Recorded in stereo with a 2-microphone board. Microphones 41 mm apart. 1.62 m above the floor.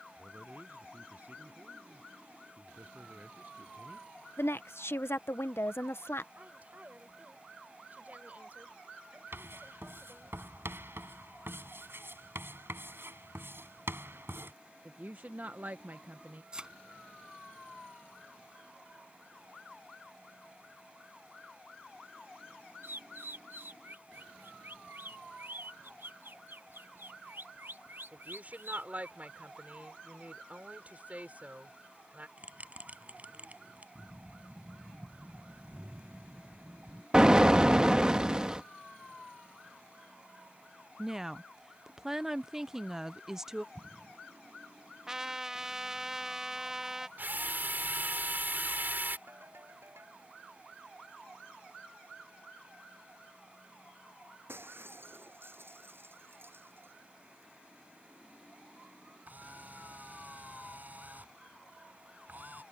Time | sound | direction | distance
0.2 | a man speaking | 45° right (ahead or behind) | ?
4.4 | a woman speaking | 75° left (ahead or behind) | ?
6.3 | a woman speaking | 45° right (ahead or behind) | ?
9.3 | writing | 70° right (ahead or behind) | ?
14.8 | a woman speaking | 45° right (ahead or behind) | ?
16.5 | a thud | 25° right (ahead or behind) | ?
22.8 | a bird | 60° right (ahead or behind) | ?
28.1 | a woman speaking | 40° right (ahead or behind) | ?
32.4 | a bell | 35° right (ahead or behind) | ?
34.0 | breathing | 30° right (ahead or behind) | ?
37.1 | an explosion | 20° right (ahead or behind) | ?
41.0 | a woman speaking | 15° right (ahead or behind) | ?
43.8 | an explosion | 45° right (ahead or behind) | ?
45.1 | a trumpet | 15° right (ahead or behind) | ?
47.2 | a drill | 55° right (ahead or behind) | ?
49.3 | a ringtone | 85° right | ?
54.5 | breaking glass | 70° right (ahead or behind) | ?
59.3 | a camera shutter | 45° right (ahead or behind) | ?